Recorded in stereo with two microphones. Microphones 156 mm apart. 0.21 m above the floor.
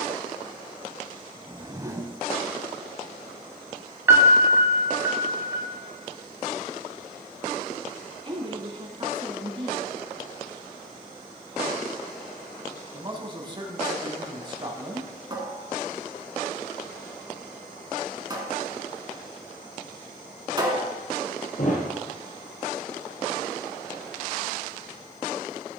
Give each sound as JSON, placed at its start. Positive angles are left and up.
{"t": 1.3, "sound": "a whoosh", "side_deg": -20, "distance_m": 0.7}
{"t": 4.1, "sound": "a piano", "side_deg": -15, "distance_m": 0.6}
{"t": 8.2, "sound": "a woman speaking", "side_deg": -35, "distance_m": 1.6}
{"t": 12.9, "sound": "a man speaking", "side_deg": -30, "distance_m": 1.2}
{"t": 15.3, "sound": "a cupboard door", "side_deg": -30, "distance_m": 1.6}
{"t": 21.6, "sound": "a thud", "side_deg": 55, "distance_m": 1.8}